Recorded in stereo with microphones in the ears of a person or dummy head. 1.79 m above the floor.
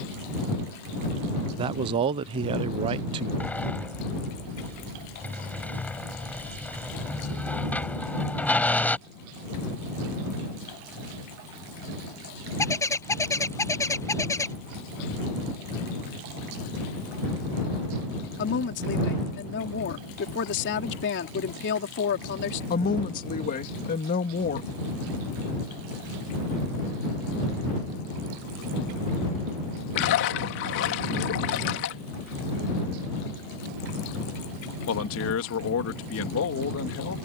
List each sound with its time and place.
1.6 s a man speaking: 25° right (ahead or behind)
3.4 s a sliding door: 10° left (ahead or behind)
12.6 s a bird: 10° left (ahead or behind)
18.4 s a woman speaking: 65° left (ahead or behind)
22.7 s a woman speaking: 45° left (ahead or behind)
29.9 s a splash: 60° left (ahead or behind)
34.9 s a man speaking: 75° left (ahead or behind)